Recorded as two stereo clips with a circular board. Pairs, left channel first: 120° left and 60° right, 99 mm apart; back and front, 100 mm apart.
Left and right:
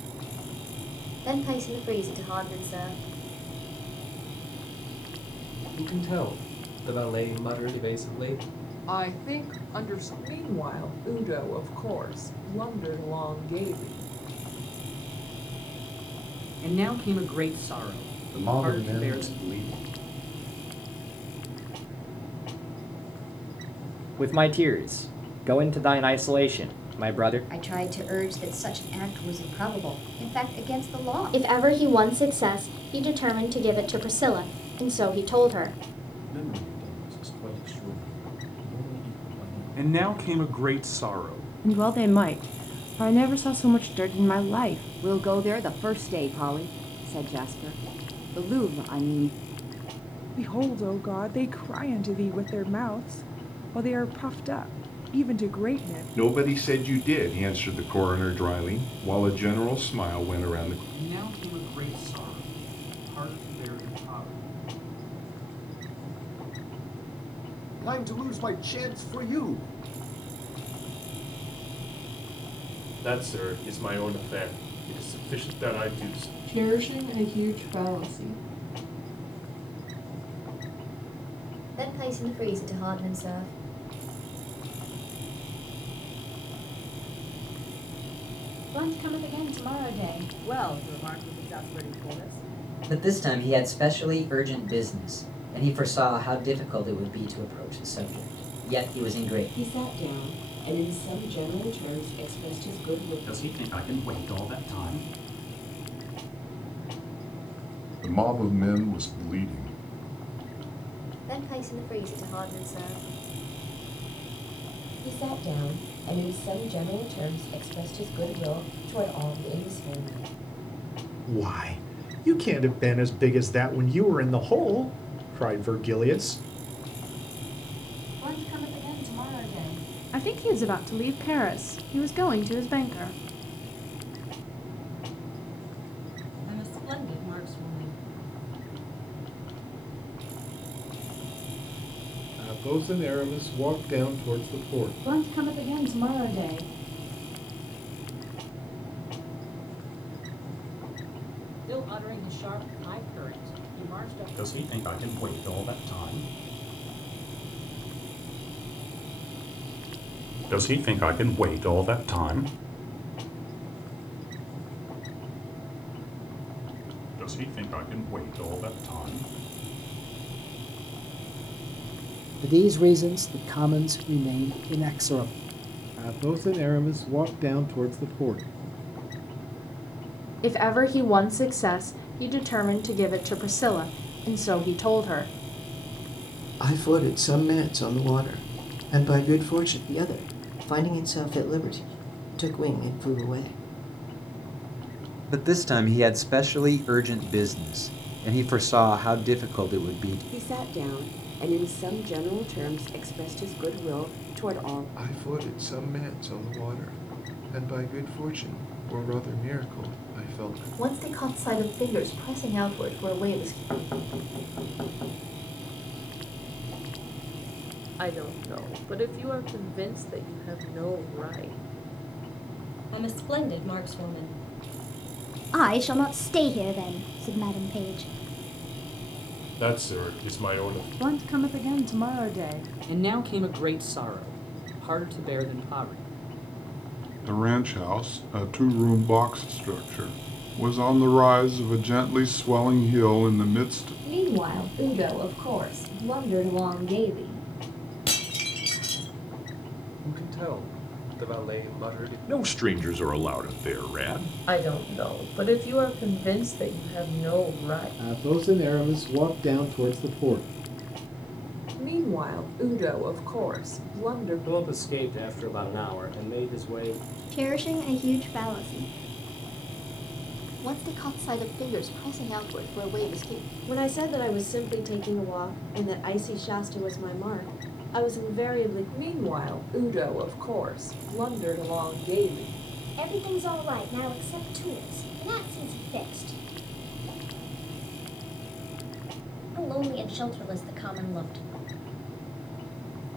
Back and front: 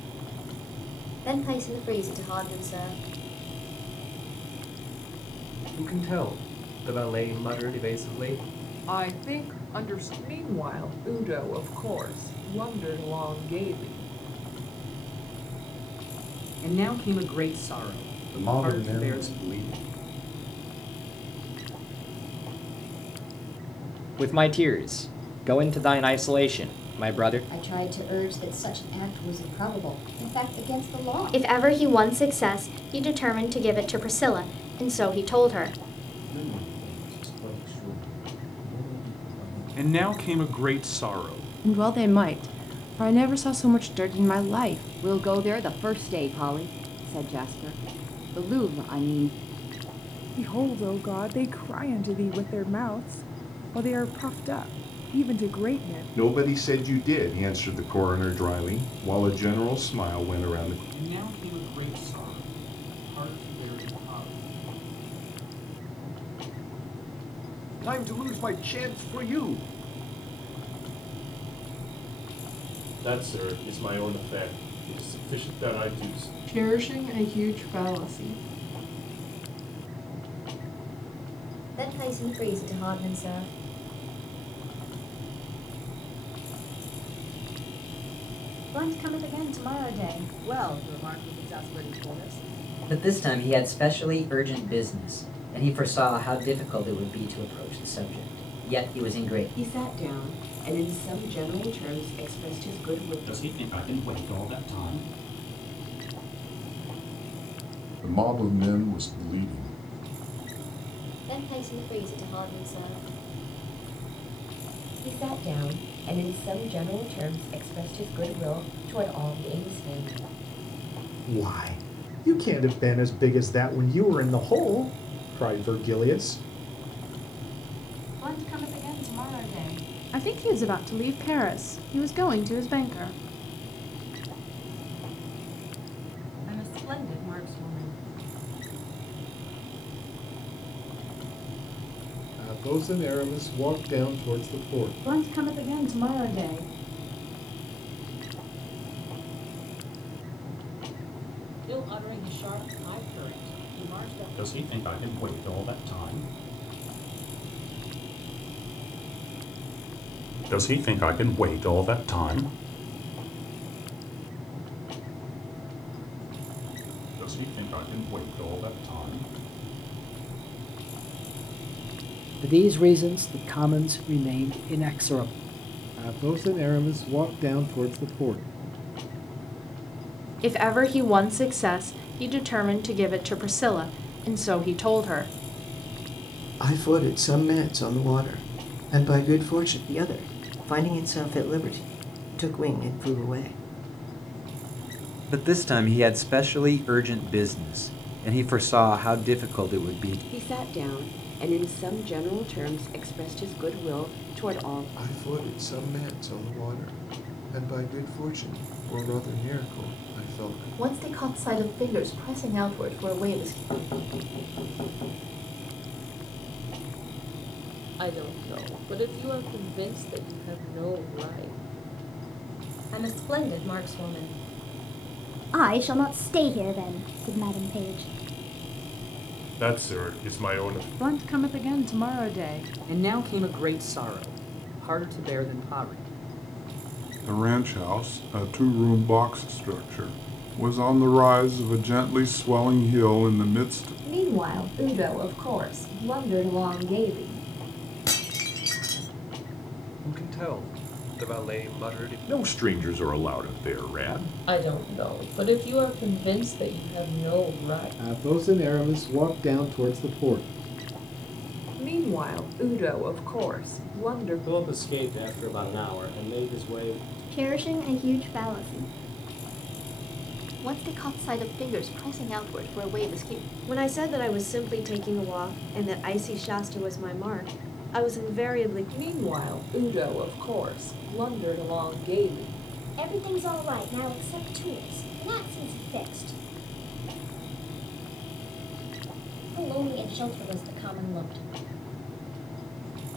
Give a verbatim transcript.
Then place in the freezer to harden and serve. You can tell, the valet muttered evasively. I think, understood. Meanwhile, Udo, of course, wandered along gaily. And now came a great sorrow. The modern man was bleeding. With my tears, go into thine isolation, my brother. I tried to urge that such an act was improbable, in fact against the law. If ever he won success, he determined to give it to Priscilla, and so he told her. And now came a great sorrow. And well they might, for I never saw so much dirt in my life. We'll go there the first day, Polly, said Jasper. The Louvre, I mean. Behold, O God, they cry unto thee with their mouths, while they are puffed up, even to greatness. Nobody said you did, answered the coroner dryly, while a general smile went around the... And now came a great sorrow, hard to bear in poverty. Time to lose my chance for you. That, sir, is my own affair. It is sufficient that I do so. Cherishing a huge fallacy. Then place in the freezer to harden and serve. Blunt cometh again tomorrow day. Well, remarked with exasperating fullness. But this time he had specially urgent business, and he foresaw how difficult it would be to approach the subject. Yet he was in great. He sat down, and in some general terms expressed his goodwill. Does he think I can wait all that time? The mob of men was bleeding. Then place in the freezer to harden and serve. He sat down, and in some general terms expressed his goodwill toward all the Ames family. Why, you can't have been as big as that when you were in the hole, cried Virgilius. Blunt cometh again tomorrow day. I think he is about to leave Paris. He was going to his banker. And a splendid markswoman. Athos and Aramis walked down towards the port. Blunt cometh again tomorrow day. Still uttering a sharp high current, he marched up. Does he think I can wait all that time? Does he think I can wait all that time? Does he think I can wait all that time? For these reasons, the Commons remained inexorable. Athos and Aramis walked down towards the port. If ever he won success, he determined to give it to Priscilla, and so he told her. I floated some minutes on the water, and by good fortune the other, finding itself at liberty, took wing and flew away. But this time he had specially urgent business, and he foresaw how difficult it would be. He sat down, and in some general terms expressed his goodwill toward all. I floated some minutes on the water, and by good fortune, or rather miracle, I felt. Once they caught sight of fingers pressing outward for a way was. I don't know, but if you are convinced that you have no right. I'm a splendid markswoman. I shall not stay here then, said Madame Page. That, sir, is my own. Blunt cometh again tomorrow day. And now came a great sorrow, harder to bear than poverty. The ranch house, a two-room box structure, was on the rise of a gently swelling hill in the midst. Meanwhile, Udo, of course, wandered along gaily. Who can tell? The valet muttered. No strangers are allowed up there, Rad. I don't know, but if you are convinced that you have no right. Athos and Aramis walked down towards the port. Meanwhile, Udo, of course, blundered. Philip escaped after about an hour and made his way. Cherishing a huge fallacy. Once they caught sight of fingers pressing outward for a way of escape. When I said that I was simply taking a walk and that icy Shasta was my mark, I was invariably. Meanwhile, Udo, of course, blundered along gaily. Everything's all right now except tools, and that seems fixed. How lonely and shelterless the common looked.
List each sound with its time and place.
1.2 s a woman speaking: 115° right, 2 m; by 3.0 s 135° right, 2.5 m
5.8 s a man speaking: 120° left, 2 m
8.9 s a woman speaking: 140° left, 1.3 m
10.2 s a woman speaking: 75° left, 2 m
16.6 s a man speaking: 125° right, 1.3 m
18.3 s a man speaking: 120° right, 2.5 m
24.2 s a man speaking: 100° right, 0.9 m
27.5 s a woman speaking: 150° right, 2.5 m
31.3 s a woman speaking: 95° right, 1.3 m
36.3 s a man speaking: 145° right, 3 m
39.8 s a man speaking: 75° right, 1.3 m
41.6 s a woman speaking: 85° left, 0.8 m
45.0 s a woman speaking: 50° right, 0.6 m
50.4 s a woman speaking: straight behind, 0.6 m
56.1 s a man speaking: 175° right, 1.6 m
60.9 s a man speaking: 15° right, 4 m
67.8 s a man speaking: 110° left, 1.2 m
73.0 s a man speaking: 10° left, 2 m
76.5 s a woman speaking: 90° right, 3.5 m
81.8 s a woman speaking: 120° right, 3.5 m
88.7 s a woman speaking: 55° right, 3 m
90.4 s a woman speaking: 50° left, 1.7 m
92.9 s a man speaking: 110° right, 3 m
99.6 s a woman speaking: 100° left, 4 m
103.2 s a man speaking: 175° right, 4.5 m
108.0 s a man speaking: 20° left, 2.5 m
111.3 s a woman speaking: straight behind, 1.9 m
115.0 s a woman speaking: 75° left, 3 m
121.3 s a man speaking: 150° right, 1.6 m
128.2 s a woman speaking: 85° right, 4.5 m
130.1 s a woman speaking: 155° left, 0.7 m
136.5 s a woman speaking: 70° right, 4.5 m
142.4 s a man speaking: 130° right, 1.6 m
145.1 s a woman speaking: 45° right, 3 m
151.7 s a man speaking: 15° right, 2.5 m
154.4 s a man speaking: 165° left, 2.5 m
160.5 s a man speaking: 125° right, 1.6 m
167.2 s a man speaking: 35° left, 2 m
172.4 s a man speaking: 65° right, 0.7 m
176.0 s a man speaking: 25° right, 0.7 m
180.4 s a woman speaking: 85° left, 1.2 m
186.6 s a man speaking: 150° left, 1.5 m
189.9 s a man speaking: 115° left, 1.5 m
195.3 s a man speaking: 45° right, 0.8 m
200.3 s a woman speaking: 105° right, 1.5 m
205.0 s a man speaking: 135° right, 1.3 m
210.8 s a woman speaking: 60° left, 2 m
213.7 s knocking: 170° right, 2 m
218.0 s a woman speaking: 5° left, 1.0 m
222.9 s a woman speaking: 125° left, 1.9 m
225.5 s a woman speaking: 40° left, 0.7 m
229.6 s a man speaking: 110° left, 1.9 m
231.0 s a woman speaking: 80° right, 0.8 m
232.9 s a man speaking: 45° right, 1.2 m
237.3 s a man speaking: straight ahead, 1.3 m
244.0 s a woman speaking: 60° right, 3 m
248.1 s dishes clattering: 125° left, 1.7 m
250.0 s a man speaking: 95° right, 1.6 m
252.3 s a man speaking: 150° right, 1.0 m
254.5 s a woman speaking: 175° right, 2 m
258.0 s a man speaking: 40° right, 1.0 m
261.8 s a woman speaking: 110° right, 1.7 m
264.5 s a man speaking: 165° left, 1.9 m
267.3 s a woman speaking: 50° left, 1.3 m
270.6 s a woman speaking: 105° left, 1.2 m
273.7 s a woman speaking: 90° left, 1.6 m
278.9 s a woman speaking: 20° right, 2.5 m
283.0 s a woman speaking: 30° right, 2.5 m
289.6 s a woman speaking: 20° left, 3 m